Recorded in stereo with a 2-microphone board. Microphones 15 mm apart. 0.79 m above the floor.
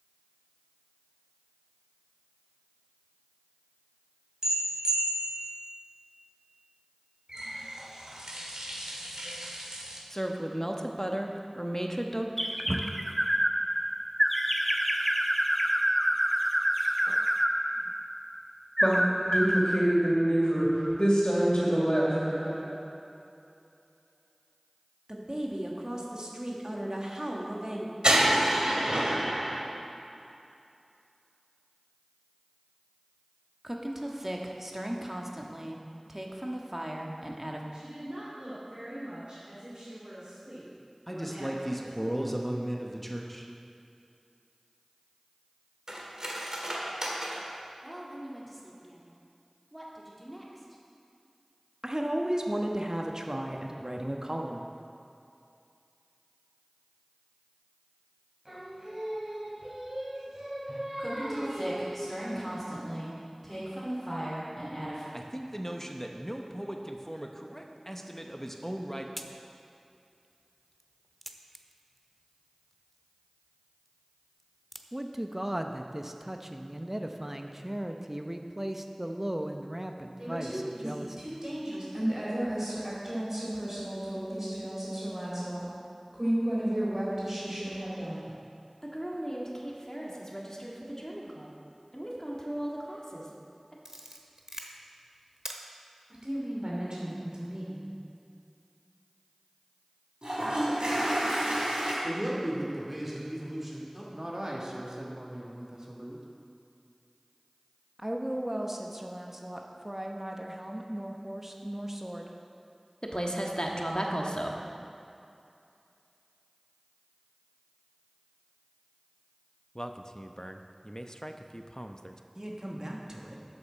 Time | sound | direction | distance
4.4 | a bell | 50° right (ahead or behind) | 2.5 m
7.3 | a running tap | 55° right (ahead or behind) | 1.7 m
10.1 | a woman speaking | 30° left (ahead or behind) | 0.9 m
12.4 | a bird | 15° left (ahead or behind) | 0.7 m
18.8 | a woman speaking | 80° left | 2.5 m
25.1 | a woman speaking | 50° right (ahead or behind) | 1.6 m
28.0 | breaking glass | 90° right | 2 m
33.6 | a woman speaking | 25° right (ahead or behind) | 1.1 m
37.7 | a woman speaking | 60° right (ahead or behind) | 3 m
41.1 | a man speaking | 10° left (ahead or behind) | 1.1 m
45.9 | cutlery clinking | 45° right (ahead or behind) | 1.7 m
47.8 | a woman speaking | 5° left (ahead or behind) | 2.0 m
51.8 | a woman speaking | 40° right (ahead or behind) | 0.7 m
58.5 | singing | 35° right (ahead or behind) | 3 m
61.0 | a woman speaking | 5° right (ahead or behind) | 3 m
65.1 | a man speaking | 25° left (ahead or behind) | 0.8 m
69.2 | a crack | 5° left (ahead or behind) | 0.6 m
74.9 | a man speaking | 20° right (ahead or behind) | 0.6 m
80.2 | a woman speaking | 40° right (ahead or behind) | 4 m
81.9 | a woman speaking | 30° right (ahead or behind) | 4 m
88.8 | a woman speaking | 35° left (ahead or behind) | 1.6 m
93.8 | a camera shutter | 35° right (ahead or behind) | 1.0 m
96.1 | a woman speaking | 65° right (ahead or behind) | 2.5 m
100.2 | a toilet flushing | 80° right | 2.5 m
102.0 | a man speaking | 15° right (ahead or behind) | 2.5 m
104.1 | a man speaking | 45° right (ahead or behind) | 1.7 m
108.0 | a woman speaking | 20° right (ahead or behind) | 0.9 m
113.0 | a woman speaking | 70° left (ahead or behind) | 1.1 m
119.8 | a man speaking | 50° left (ahead or behind) | 0.6 m
122.3 | a man speaking | 40° right (ahead or behind) | 1.3 m